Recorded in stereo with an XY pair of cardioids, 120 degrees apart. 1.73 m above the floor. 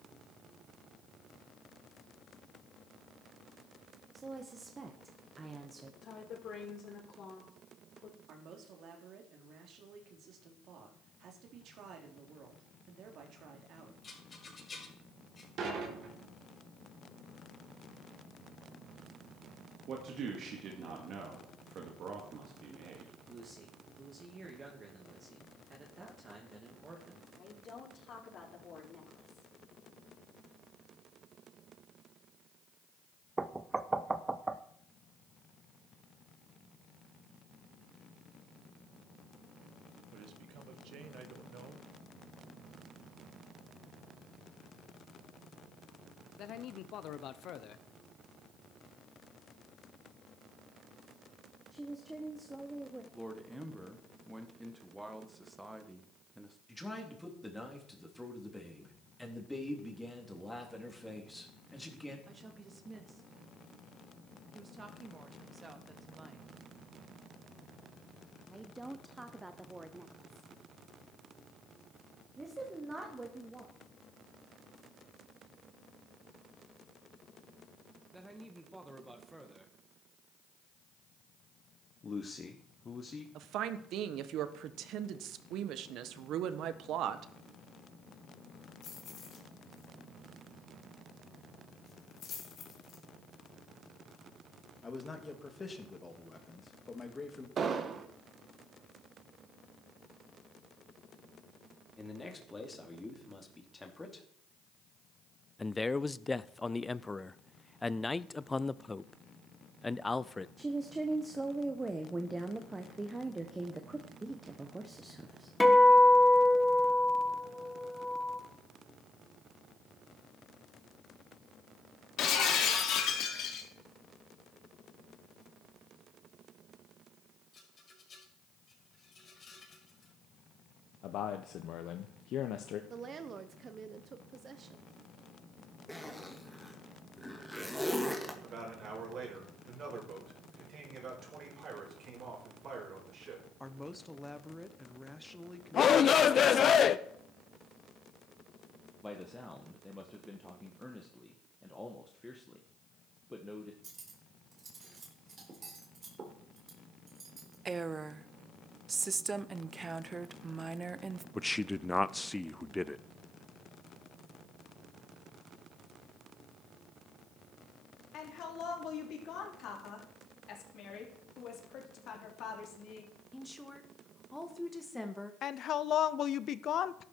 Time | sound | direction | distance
4.1 | a woman speaking | 25° right | 1.5 m
6.0 | a woman speaking | 60° left | 5 m
8.3 | a man speaking | 65° right | 3.5 m
14.0 | a rattle | 30° left | 5.5 m
15.6 | dishes clattering | 65° right | 3.5 m
19.9 | a man speaking | 55° right | 2.5 m
23.3 | a man speaking | 30° right | 2.5 m
27.4 | a woman speaking | 55° left | 5.5 m
33.4 | knocking | 15° right | 0.9 m
40.1 | a man speaking | 65° right | 1.6 m
46.4 | a man speaking | 65° left | 0.9 m
51.7 | a woman speaking | 10° right | 1.3 m
53.1 | a man speaking | 10° right | 1.8 m
56.7 | a man speaking | 5° left | 3.5 m
62.3 | a woman speaking | 30° right | 2.5 m
68.5 | a woman speaking | 15° right | 0.8 m
72.4 | a woman speaking | 20° right | 2.5 m
78.1 | a man speaking | 10° right | 1.6 m
82.0 | a man speaking | 30° left | 1.3 m
83.3 | a woman speaking | 70° right | 1.3 m
88.8 | keys jangling | 60° left | 3 m
94.8 | a man speaking | 25° left | 2.5 m
97.6 | an explosion | 45° right | 1.4 m
102.0 | a man speaking | 20° left | 2.5 m
105.6 | a man speaking | 15° left | 0.6 m
110.6 | a woman speaking | 15° right | 1.2 m
115.6 | a guitar | 15° left | 1.9 m
122.2 | breaking glass | 70° left | 2.5 m
127.5 | a rattle | 40° left | 5.5 m
131.0 | a man speaking | 65° left | 1.0 m
132.9 | a woman speaking | 40° right | 1.0 m
135.9 | a zipper | straight ahead | 2 m
138.4 | a man speaking | 50° right | 5.5 m
143.6 | a man speaking | 5° left | 1.1 m
145.7 | a shout | 50° left | 0.8 m
149.0 | a man speaking | 10° left | 1.5 m
153.8 | cutlery clinking | 35° right | 4 m
157.7 | a woman speaking | 25° right | 0.8 m
161.3 | a man speaking | 10° left | 0.5 m
168.1 | a woman speaking | 65° left | 3.5 m
173.3 | a woman speaking | 5° left | 1.8 m
175.4 | a woman speaking | 55° left | 0.8 m